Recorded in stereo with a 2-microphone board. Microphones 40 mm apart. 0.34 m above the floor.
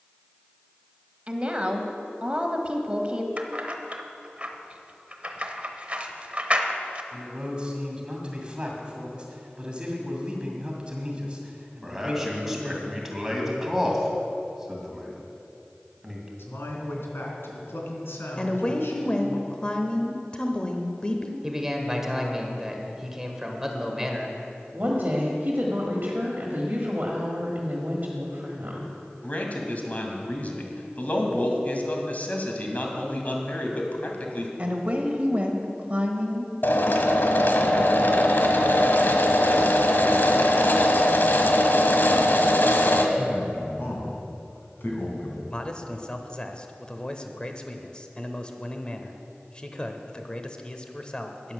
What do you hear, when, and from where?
1.3 s a woman speaking: 25° right (ahead or behind), 1.5 m
3.4 s keys jangling: 35° right (ahead or behind), 1.0 m
7.1 s a man speaking: 20° right (ahead or behind), 2.5 m
11.8 s a man speaking: 10° right (ahead or behind), 2.5 m
16.4 s a man speaking: 75° left (ahead or behind), 3 m
18.4 s a woman speaking: 25° left (ahead or behind), 0.9 m
21.4 s a man speaking: 10° right (ahead or behind), 1.5 m
24.7 s a woman speaking: 40° right (ahead or behind), 1.7 m
29.2 s a man speaking: 40° left (ahead or behind), 2.5 m
34.6 s a woman speaking: 35° right (ahead or behind), 1.4 m
36.6 s a drill: 60° left (ahead or behind), 1.2 m
43.2 s a man speaking: 60° left (ahead or behind), 3 m
45.5 s a man speaking: 25° left (ahead or behind), 0.9 m